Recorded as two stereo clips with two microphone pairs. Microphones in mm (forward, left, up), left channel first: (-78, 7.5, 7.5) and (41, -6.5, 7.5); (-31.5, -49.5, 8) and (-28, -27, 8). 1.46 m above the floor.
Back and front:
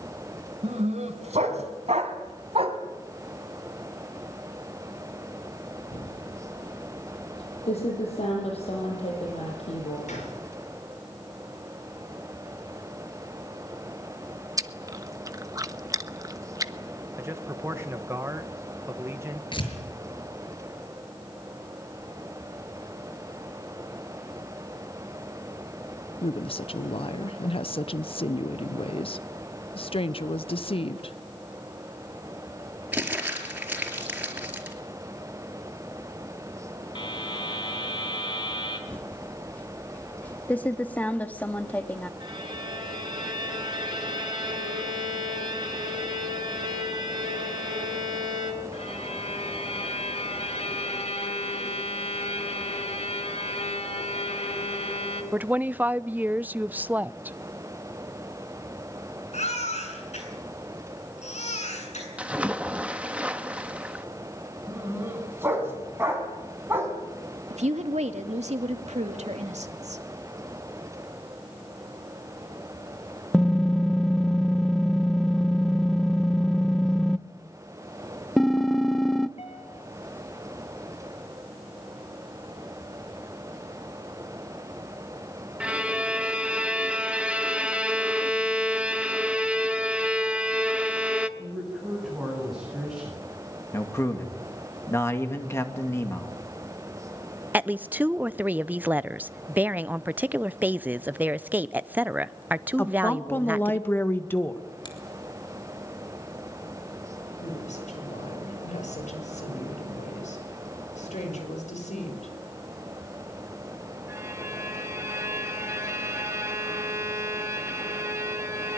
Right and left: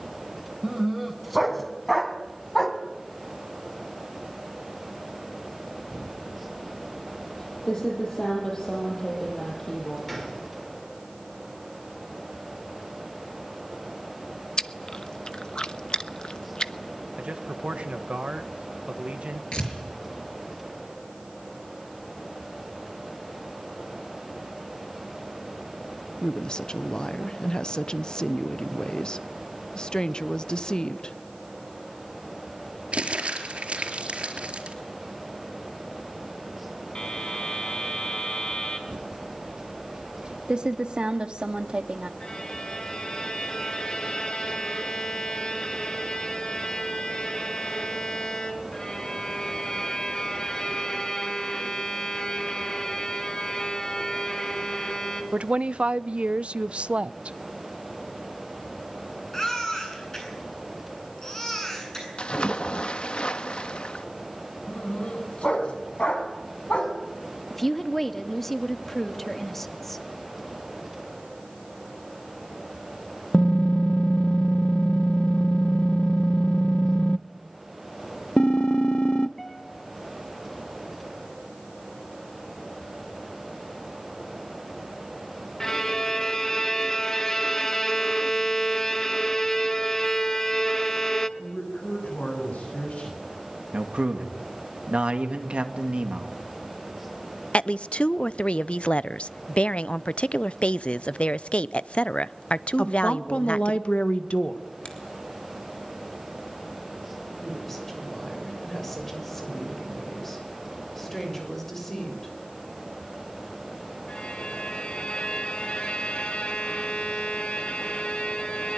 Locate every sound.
0.6 s a dog barking: 5° right, 3.5 m; by 2.8 s 35° right, 2.5 m
5.9 s typing on a keyboard: 160° right, 8.5 m
10.1 s a gunshot: 175° left, 6.5 m
14.6 s chewing: 65° right, 1.0 m
17.2 s a man speaking: 60° left, 1.5 m
19.5 s tearing paper: 140° right, 6 m
26.2 s a woman speaking: 150° right, 0.8 m
32.9 s crumpling: 70° left, 4.5 m
37.0 s a buzzer: 140° right, 4 m
38.9 s typing on a keyboard: 100° left, 1.2 m
42.2 s a violin: 55° right, 4.5 m
48.7 s a violin: 160° right, 3 m
55.3 s a woman speaking: 70° left, 0.5 m
59.3 s a baby crying: 165° right, 8.5 m
62.2 s a splash: 85° right, 1.2 m
64.7 s a dog barking: 80° right, 5 m
67.5 s a woman speaking: 25° right, 2 m
73.3 s typing on a keyboard: 100° right, 0.8 m
79.4 s a guitar: straight behind, 2.5 m
85.6 s a violin: 80° right, 1.0 m
91.4 s a man speaking: 95° right, 10 m
93.7 s a man speaking: 105° left, 2 m
97.5 s a woman speaking: 85° right, 0.6 m
102.8 s a woman speaking: 115° right, 1.6 m
104.8 s a finger snap: 140° right, 3.5 m
107.4 s a woman speaking: straight behind, 6.5 m
114.1 s a violin: 75° right, 1.9 m